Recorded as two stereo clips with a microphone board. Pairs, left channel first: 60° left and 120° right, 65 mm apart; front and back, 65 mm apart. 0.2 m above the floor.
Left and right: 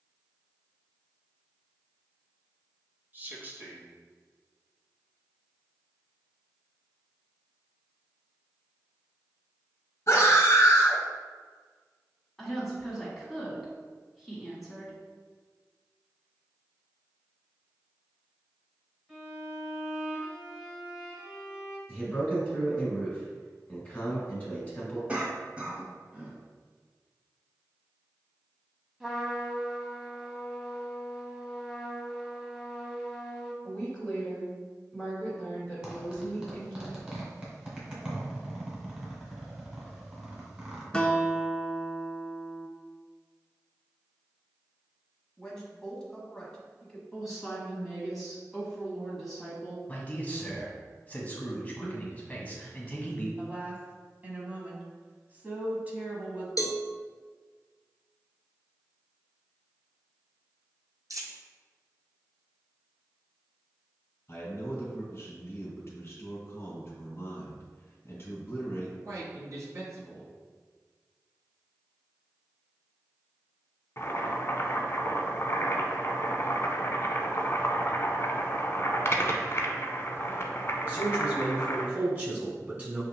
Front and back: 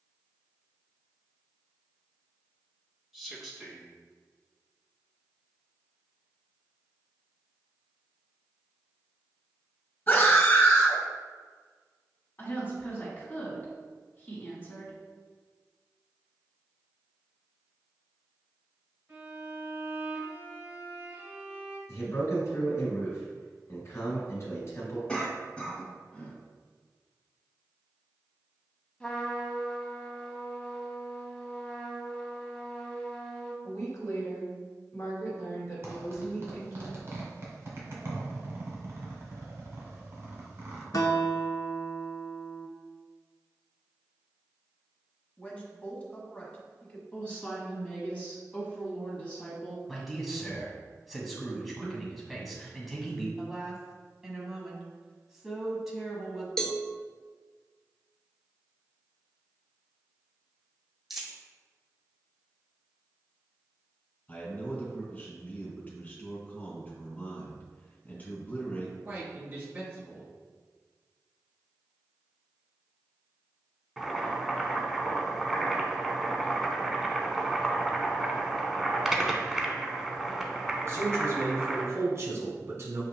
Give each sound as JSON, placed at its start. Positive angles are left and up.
{"t": 3.1, "sound": "a man speaking", "azimuth_deg": -90, "distance_m": 1.1}
{"t": 10.1, "sound": "a scream", "azimuth_deg": 50, "distance_m": 1.9}
{"t": 12.4, "sound": "a woman speaking", "azimuth_deg": -30, "distance_m": 1.8}
{"t": 19.1, "sound": "a violin", "azimuth_deg": -175, "distance_m": 1.7}
{"t": 21.9, "sound": "a man speaking", "azimuth_deg": 0, "distance_m": 1.6}
{"t": 25.1, "sound": "a cough", "azimuth_deg": -65, "distance_m": 1.3}
{"t": 29.0, "sound": "a trumpet", "azimuth_deg": -50, "distance_m": 0.8}
{"t": 33.6, "sound": "a woman speaking", "azimuth_deg": -30, "distance_m": 1.8}
{"t": 35.8, "sound": "a zipper", "azimuth_deg": 175, "distance_m": 1.6}
{"t": 40.9, "sound": "a guitar", "azimuth_deg": -15, "distance_m": 0.5}
{"t": 45.4, "sound": "a woman speaking", "azimuth_deg": -5, "distance_m": 1.1}
{"t": 47.1, "sound": "a woman speaking", "azimuth_deg": -25, "distance_m": 1.7}
{"t": 49.9, "sound": "a man speaking", "azimuth_deg": 85, "distance_m": 1.5}
{"t": 53.4, "sound": "a woman speaking", "azimuth_deg": -100, "distance_m": 1.1}
{"t": 56.6, "sound": "a cowbell", "azimuth_deg": 80, "distance_m": 0.6}
{"t": 61.1, "sound": "a dropped coin", "azimuth_deg": -95, "distance_m": 0.9}
{"t": 64.3, "sound": "a man speaking", "azimuth_deg": 40, "distance_m": 2.0}
{"t": 69.0, "sound": "a man speaking", "azimuth_deg": -130, "distance_m": 1.8}
{"t": 74.0, "sound": "boiling", "azimuth_deg": 90, "distance_m": 0.6}
{"t": 80.9, "sound": "a man speaking", "azimuth_deg": -175, "distance_m": 1.5}